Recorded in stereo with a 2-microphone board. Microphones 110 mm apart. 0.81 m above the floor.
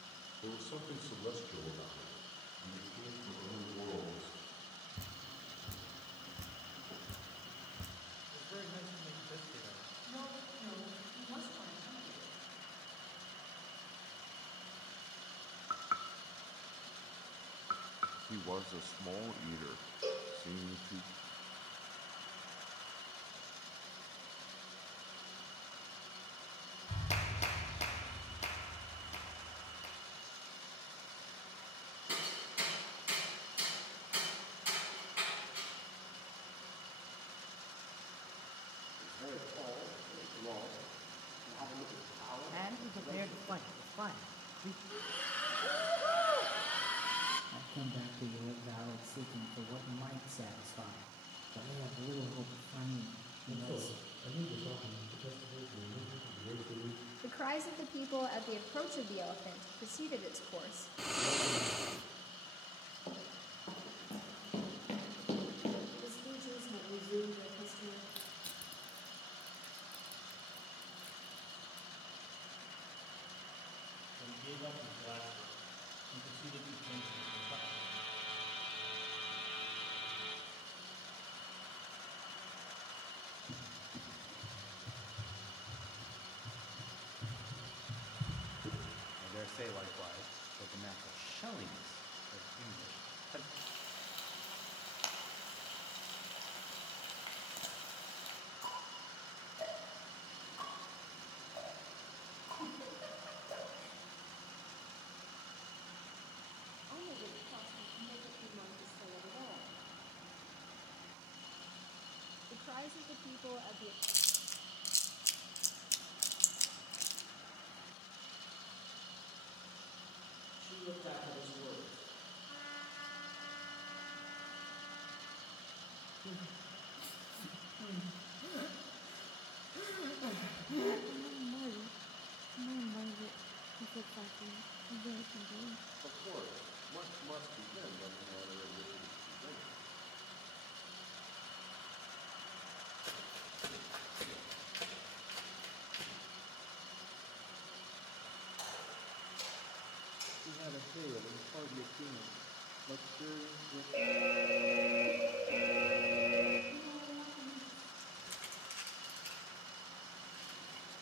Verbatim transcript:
There was something celestial about it, and it came from other worlds. It's very nice to make biscuit out. No, no, you must find something. He was a small eater, seeming to very tall, very long, and have a look at power. And he prepared to fight with fire. I've come back to your valley seeking for what might satisfy, but I have little hope of finding it. I need to talk to you. The cries of the people at the approach of the elephant preceded its course. The speeches have resumed their history. When he gave up his blaster, he proceeded to change his complexion. I dare say likewise that the natural shelliness of English had The cries of the people at the She looked back at his words. Of course, much must depend on the manner in which it is presented. He had a tail and hardly seen, but sure with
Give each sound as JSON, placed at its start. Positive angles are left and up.
{"t": 0.4, "sound": "a man speaking", "side_deg": 60, "distance_m": 1.8}
{"t": 5.0, "sound": "dripping", "side_deg": -25, "distance_m": 0.8}
{"t": 8.3, "sound": "a man speaking", "side_deg": 25, "distance_m": 2.5}
{"t": 10.1, "sound": "a woman speaking", "side_deg": 5, "distance_m": 6.5}
{"t": 15.7, "sound": "knocking", "side_deg": -35, "distance_m": 0.8}
{"t": 18.3, "sound": "a man speaking", "side_deg": -35, "distance_m": 0.5}
{"t": 20.0, "sound": "a cowbell", "side_deg": -30, "distance_m": 1.8}
{"t": 26.9, "sound": "a clap", "side_deg": 75, "distance_m": 1.2}
{"t": 32.1, "sound": "hammering", "side_deg": -15, "distance_m": 4.5}
{"t": 39.0, "sound": "a man speaking", "side_deg": -10, "distance_m": 5.0}
{"t": 42.5, "sound": "a man speaking", "side_deg": -25, "distance_m": 0.8}
{"t": 44.9, "sound": "a splash", "side_deg": 15, "distance_m": 0.8}
{"t": 47.5, "sound": "a man speaking", "side_deg": -35, "distance_m": 1.2}
{"t": 53.5, "sound": "a man speaking", "side_deg": -25, "distance_m": 2.5}
{"t": 57.2, "sound": "a woman speaking", "side_deg": 25, "distance_m": 1.0}
{"t": 61.0, "sound": "snoring", "side_deg": -5, "distance_m": 0.8}
{"t": 63.1, "sound": "running footsteps", "side_deg": 65, "distance_m": 2.5}
{"t": 66.0, "sound": "a woman speaking", "side_deg": 30, "distance_m": 3.0}
{"t": 68.1, "sound": "crushing", "side_deg": 15, "distance_m": 0.8}
{"t": 74.2, "sound": "a man speaking", "side_deg": 15, "distance_m": 5.0}
{"t": 76.8, "sound": "a buzzer", "side_deg": 10, "distance_m": 4.5}
{"t": 83.5, "sound": "a cupboard door", "side_deg": -5, "distance_m": 3.0}
{"t": 89.2, "sound": "a man speaking", "side_deg": 0, "distance_m": 1.3}
{"t": 93.6, "sound": "frying", "side_deg": 55, "distance_m": 1.8}
{"t": 98.6, "sound": "ticking", "side_deg": 30, "distance_m": 5.5}
{"t": 102.6, "sound": "a giggle", "side_deg": -5, "distance_m": 5.5}
{"t": 106.9, "sound": "a woman speaking", "side_deg": -60, "distance_m": 1.7}
{"t": 112.5, "sound": "a woman speaking", "side_deg": -35, "distance_m": 0.7}
{"t": 114.0, "sound": "chewing", "side_deg": 25, "distance_m": 0.6}
{"t": 120.6, "sound": "a woman speaking", "side_deg": 65, "distance_m": 6.0}
{"t": 122.5, "sound": "a trumpet", "side_deg": 35, "distance_m": 2.5}
{"t": 126.2, "sound": "crying", "side_deg": 50, "distance_m": 1.3}
{"t": 131.1, "sound": "a woman speaking", "side_deg": 10, "distance_m": 0.5}
{"t": 136.0, "sound": "a man speaking", "side_deg": -40, "distance_m": 1.7}
{"t": 143.0, "sound": "crumpling", "side_deg": -30, "distance_m": 3.0}
{"t": 148.6, "sound": "a splash", "side_deg": 55, "distance_m": 9.5}
{"t": 150.4, "sound": "a man speaking", "side_deg": -40, "distance_m": 1.2}
{"t": 153.9, "sound": "an alarm", "side_deg": -25, "distance_m": 1.3}
{"t": 156.7, "sound": "a woman speaking", "side_deg": -70, "distance_m": 1.9}
{"t": 158.0, "sound": "crumpling", "side_deg": -20, "distance_m": 3.0}